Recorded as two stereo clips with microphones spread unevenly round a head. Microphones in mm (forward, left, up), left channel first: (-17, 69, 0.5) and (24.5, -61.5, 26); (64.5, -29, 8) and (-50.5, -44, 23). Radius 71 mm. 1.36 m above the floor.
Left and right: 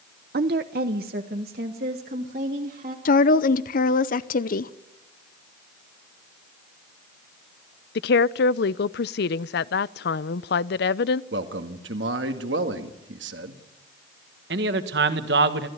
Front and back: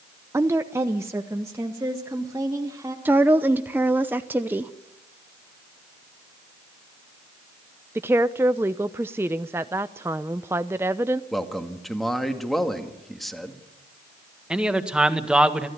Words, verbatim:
Under any circumstances, complaining has startled into perilous activity. The character of legal proceedings at that time implied that evidence... "Welcome to my dwelling," he said. Any other time the dog would have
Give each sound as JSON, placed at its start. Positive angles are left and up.
{"t": 0.3, "sound": "a woman speaking", "azimuth_deg": -100, "distance_m": 0.7}
{"t": 3.0, "sound": "a woman speaking", "azimuth_deg": 110, "distance_m": 0.7}
{"t": 8.0, "sound": "a woman speaking", "azimuth_deg": 110, "distance_m": 0.6}
{"t": 11.3, "sound": "a man speaking", "azimuth_deg": -80, "distance_m": 2.0}
{"t": 14.5, "sound": "a man speaking", "azimuth_deg": -90, "distance_m": 1.8}